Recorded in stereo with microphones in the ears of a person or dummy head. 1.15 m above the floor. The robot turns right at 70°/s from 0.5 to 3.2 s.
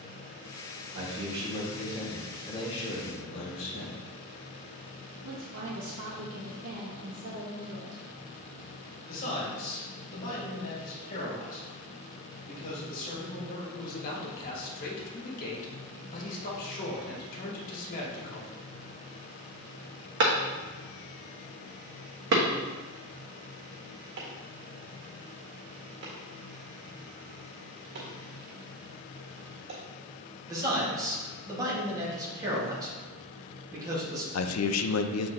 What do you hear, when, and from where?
0.9 s a man speaking: 90° right, 2 m; by 4.0 s 70° left, 2 m
5.2 s a woman speaking: 55° right (ahead or behind), 1.7 m
9.1 s a man speaking: 40° left (ahead or behind), 2.5 m
13.8 s a man speaking: 50° left (ahead or behind), 2 m
20.2 s a clap: 60° right (ahead or behind), 1.3 m
24.2 s chopping: 55° right (ahead or behind), 2 m
30.5 s a man speaking: 20° right (ahead or behind), 2.5 m
34.3 s a man speaking: 80° left, 0.6 m